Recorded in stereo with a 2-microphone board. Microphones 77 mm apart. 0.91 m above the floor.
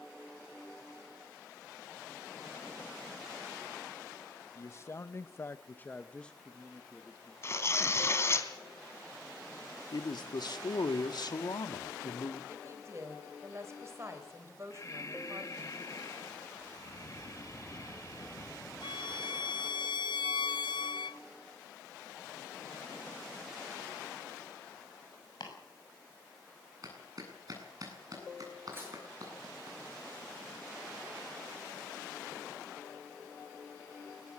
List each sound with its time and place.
4.5 s a man speaking: 35° left (ahead or behind), 1.2 m; by 7.3 s centre (ahead or behind), 2.0 m
7.4 s tearing paper: 35° left (ahead or behind), 3 m
9.9 s a man speaking: 65° left (ahead or behind), 1.5 m
12.5 s a woman speaking: 40° right (ahead or behind), 3.5 m
14.7 s breathing: 45° left (ahead or behind), 1.4 m
18.8 s a violin: 75° left (ahead or behind), 0.5 m
25.4 s chopping: 70° left (ahead or behind), 6.5 m
26.8 s a clap: 55° right (ahead or behind), 8.5 m
28.7 s dishes clattering: 30° right (ahead or behind), 9 m